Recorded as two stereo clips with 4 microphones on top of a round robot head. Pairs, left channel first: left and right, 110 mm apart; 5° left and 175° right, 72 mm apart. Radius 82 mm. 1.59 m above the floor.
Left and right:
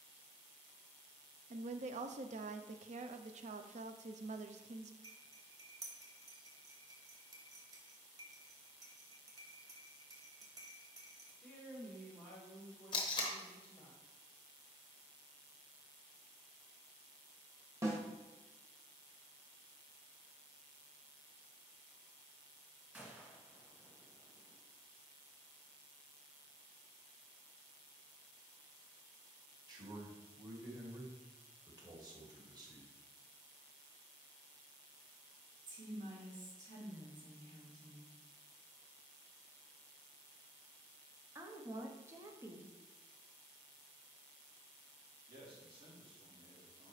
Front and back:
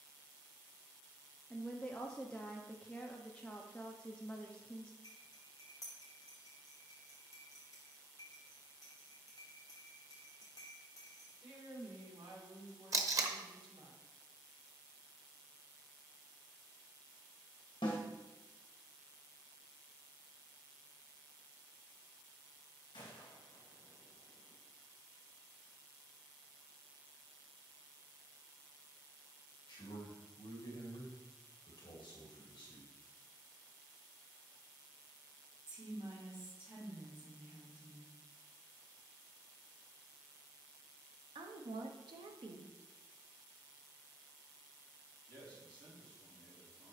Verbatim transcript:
And when they also died, the care of the child fell to his mother's kinsmen. Dear me, my room was tonight. Sure, would it be Henry? The tall soldier to see. T minus ten minutes in counting. I want Jackie. Yes, the sentence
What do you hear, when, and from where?
1.5 s a woman speaking: 75° right, 0.7 m
5.0 s cutlery clinking: 50° right, 1.1 m
11.4 s a woman speaking: 170° left, 2.5 m
12.9 s tape being pulled: 140° left, 1.1 m
17.8 s a snare drum: 25° right, 1.4 m
22.9 s a gunshot: 15° right, 2.0 m
29.7 s a man speaking: 35° right, 2 m
35.6 s a woman speaking: 100° right, 3.5 m
41.4 s a woman speaking: 160° right, 0.9 m
45.3 s a man speaking: 145° right, 3.5 m